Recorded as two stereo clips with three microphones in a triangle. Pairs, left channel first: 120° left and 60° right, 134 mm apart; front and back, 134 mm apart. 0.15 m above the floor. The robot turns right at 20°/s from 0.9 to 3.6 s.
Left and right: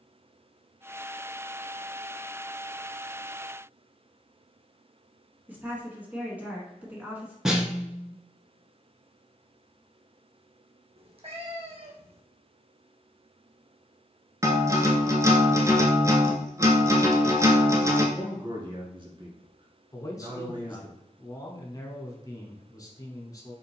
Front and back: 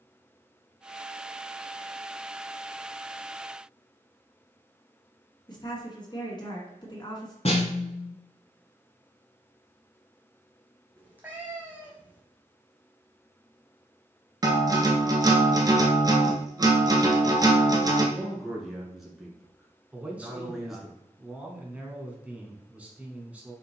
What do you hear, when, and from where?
5.5 s a woman speaking: 10° left, 1.5 m
7.5 s a snare drum: 25° left, 0.8 m
11.0 s a cat meowing: 105° right, 1.1 m
14.4 s a guitar: 125° right, 0.8 m
18.2 s a man speaking: 95° right, 1.4 m
19.9 s a man speaking: 110° left, 1.1 m